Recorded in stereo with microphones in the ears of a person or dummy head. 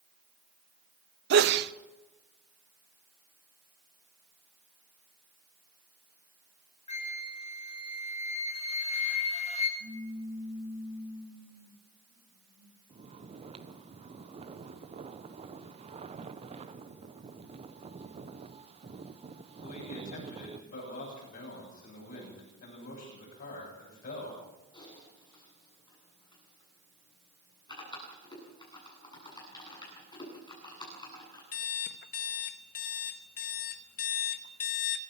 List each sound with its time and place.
1.3 s a sneeze: 60° right (ahead or behind), 0.7 m
6.9 s a flute: 35° left (ahead or behind), 2.5 m
9.8 s a pop: 75° right (ahead or behind), 4.5 m
12.9 s snoring: 35° right (ahead or behind), 1.1 m
19.6 s a man speaking: 50° left (ahead or behind), 9.5 m
24.7 s typing on a keyboard: 25° left (ahead or behind), 8 m
31.5 s an alarm clock: 45° left (ahead or behind), 1.0 m